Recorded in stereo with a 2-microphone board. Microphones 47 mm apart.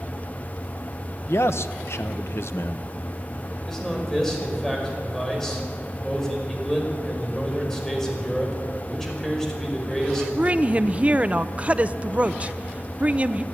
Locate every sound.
1.3 s a man speaking: 65° left (ahead or behind), 0.9 m
3.6 s a man speaking: 10° left (ahead or behind), 5.5 m
10.4 s a woman speaking: 30° right (ahead or behind), 0.7 m